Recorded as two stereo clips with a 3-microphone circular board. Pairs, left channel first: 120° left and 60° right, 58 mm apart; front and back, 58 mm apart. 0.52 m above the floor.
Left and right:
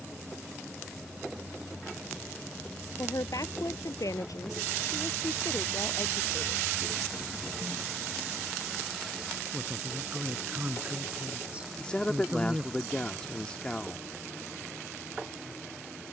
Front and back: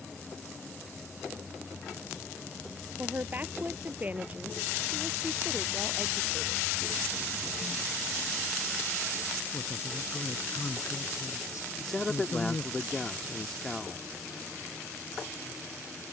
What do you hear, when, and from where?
3.0 s a woman speaking: 125° left; by 6.6 s 105° left
9.5 s a woman speaking: 10° left
11.8 s a man speaking: 75° left